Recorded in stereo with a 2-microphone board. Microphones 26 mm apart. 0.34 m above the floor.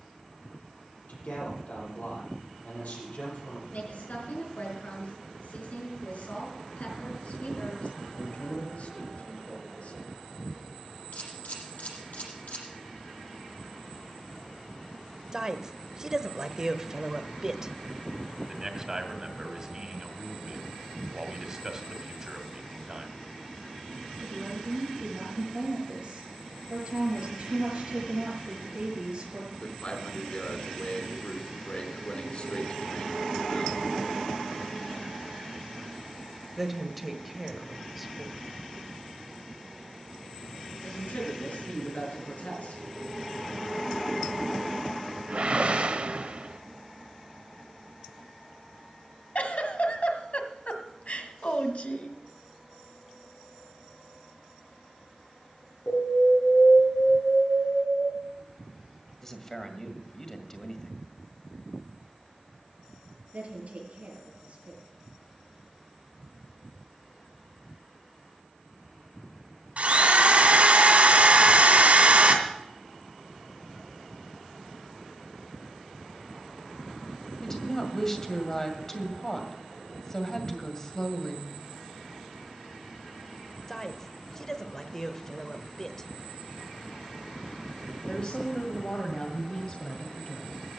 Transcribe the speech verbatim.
to get off that line. And as she jumps from a Make a stuffing with breadcrumbs, seasoning with salt, pepper, sweet herbs, then turn over the stew to until it is thick. Dives. She doesn't like the old fellow a bit. The next I remember is eating a wheatmeal while we discussed the future of leaving time. The Blowden did not complain of this. Her time was too much taken up with the babies for... With five hundred yards away, Ruth Drake running straight to me. Let him take care of his baby. Just consider this, he was about to protest. Oh, gee. Isn't fair on you. You didn't do anything. Let him take care of his baby. We did not wish to arrive too hot, so had to go slowly. Besides, she doesn't like the old fellow a bit. There is so little in the water now, he leaves when I don't return.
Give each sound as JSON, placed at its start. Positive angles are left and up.
{"t": 1.1, "sound": "a man speaking", "side_deg": 70, "distance_m": 8.5}
{"t": 3.7, "sound": "a woman speaking", "side_deg": 70, "distance_m": 5.0}
{"t": 8.1, "sound": "a man speaking", "side_deg": 60, "distance_m": 6.5}
{"t": 11.1, "sound": "a camera shutter", "side_deg": 70, "distance_m": 7.5}
{"t": 15.3, "sound": "a man speaking", "side_deg": -20, "distance_m": 0.9}
{"t": 18.5, "sound": "a man speaking", "side_deg": -25, "distance_m": 2.0}
{"t": 24.2, "sound": "a woman speaking", "side_deg": -35, "distance_m": 6.5}
{"t": 29.6, "sound": "a man speaking", "side_deg": 45, "distance_m": 3.5}
{"t": 36.6, "sound": "a woman speaking", "side_deg": 0, "distance_m": 1.4}
{"t": 40.8, "sound": "a man speaking", "side_deg": 75, "distance_m": 5.0}
{"t": 45.3, "sound": "a whoosh", "side_deg": -50, "distance_m": 0.6}
{"t": 49.4, "sound": "a giggle", "side_deg": 55, "distance_m": 1.4}
{"t": 55.9, "sound": "an alarm", "side_deg": 65, "distance_m": 5.0}
{"t": 59.2, "sound": "a man speaking", "side_deg": 15, "distance_m": 1.9}
{"t": 63.3, "sound": "a woman speaking", "side_deg": -50, "distance_m": 6.0}
{"t": 69.8, "sound": "a drill", "side_deg": -55, "distance_m": 2.5}
{"t": 77.4, "sound": "a woman speaking", "side_deg": 20, "distance_m": 2.0}
{"t": 83.7, "sound": "a man speaking", "side_deg": 20, "distance_m": 0.9}
{"t": 88.1, "sound": "a woman speaking", "side_deg": 40, "distance_m": 1.6}